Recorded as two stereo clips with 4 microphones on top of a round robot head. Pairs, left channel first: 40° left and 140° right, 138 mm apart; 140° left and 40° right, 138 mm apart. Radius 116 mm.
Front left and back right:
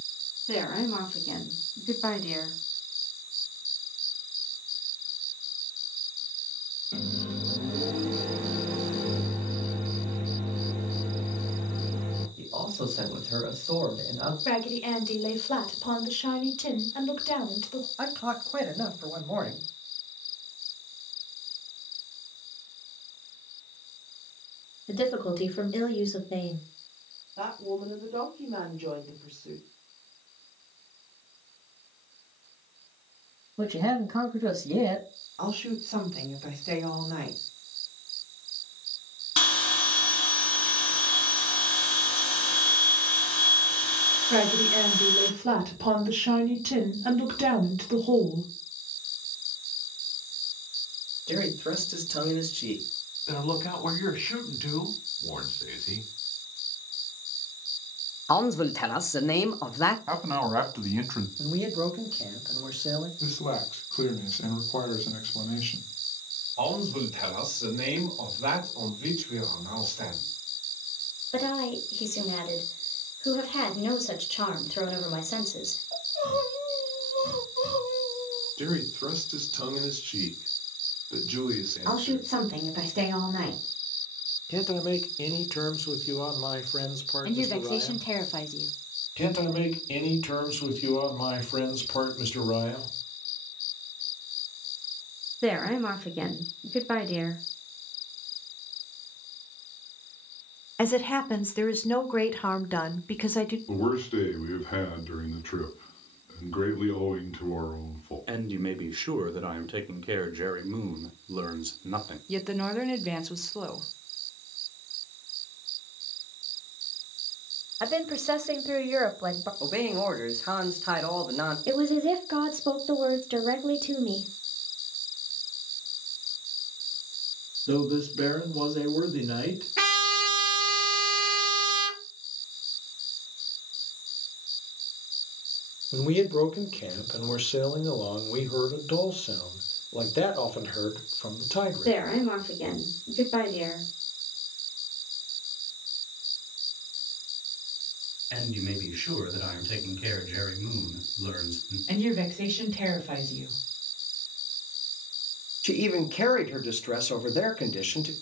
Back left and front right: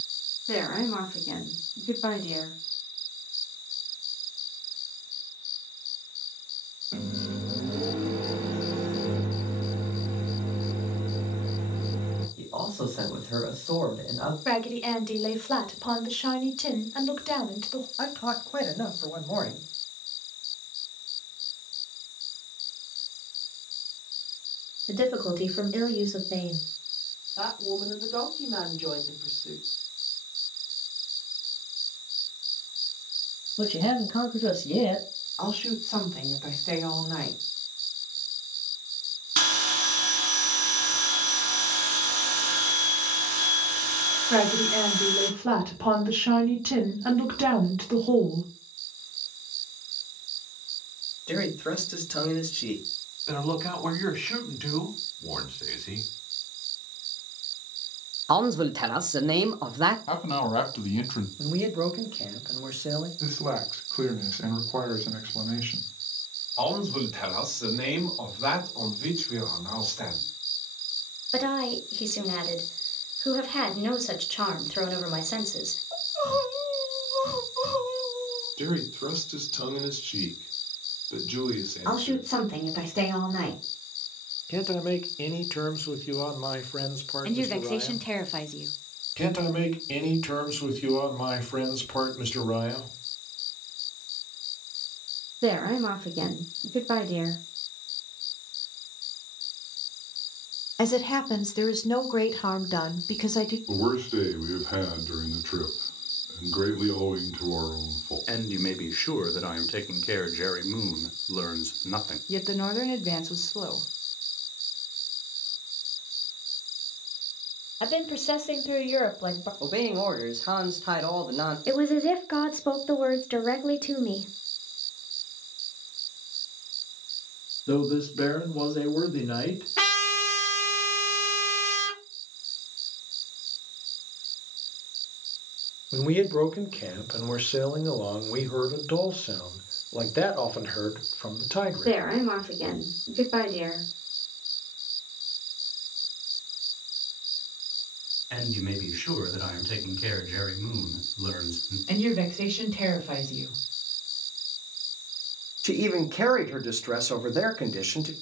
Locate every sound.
0.5 s a woman speaking: 65° left, 1.5 m; by 2.6 s 135° left, 1.0 m
6.9 s a microwave: 110° right, 1.6 m
12.4 s a man speaking: 120° right, 2.5 m
14.4 s a woman speaking: 55° left, 1.2 m
18.0 s a man speaking: 170° left, 1.1 m
24.9 s a woman speaking: 25° left, 1.3 m
27.4 s a woman speaking: 130° right, 2.5 m
33.6 s a man speaking: 175° left, 1.0 m
35.4 s a woman speaking: 130° right, 2.5 m
39.4 s a bell: 10° right, 1.2 m
44.3 s a woman speaking: 115° right, 1.3 m
51.3 s a man speaking: 145° right, 1.2 m
53.3 s a man speaking: 50° left, 1.4 m
58.3 s a man speaking: 10° right, 0.6 m
60.1 s a man speaking: 160° left, 0.8 m
61.4 s a man speaking: 100° right, 0.8 m
63.2 s a man speaking: 30° left, 1.1 m
66.6 s a man speaking: 125° right, 2.5 m
71.3 s a woman speaking: 55° left, 1.4 m
75.9 s crying: 135° right, 3 m
78.6 s a man speaking: 85° right, 1.4 m
81.8 s a woman speaking: 115° right, 2 m
84.5 s a man speaking: 80° left, 0.7 m
87.2 s a woman speaking: 60° left, 0.6 m
89.2 s a man speaking: 55° left, 1.7 m
95.4 s a woman speaking: 55° right, 0.6 m
100.8 s a woman speaking: 110° left, 0.6 m
103.7 s a man speaking: 15° left, 1.6 m
108.3 s a man speaking: 155° right, 0.7 m
112.3 s a woman speaking: 140° left, 0.6 m
117.8 s a woman speaking: 155° left, 0.7 m
119.6 s a man speaking: 75° right, 0.9 m
121.7 s a woman speaking: 150° right, 0.7 m
127.7 s a man speaking: 155° right, 1.4 m
129.8 s a trumpet: 145° right, 2.5 m
135.9 s a man speaking: 65° left, 0.8 m
141.8 s a woman speaking: 15° left, 1.9 m
148.3 s a man speaking: 125° right, 3 m
151.9 s a woman speaking: 120° right, 3 m
155.6 s a man speaking: 25° left, 0.9 m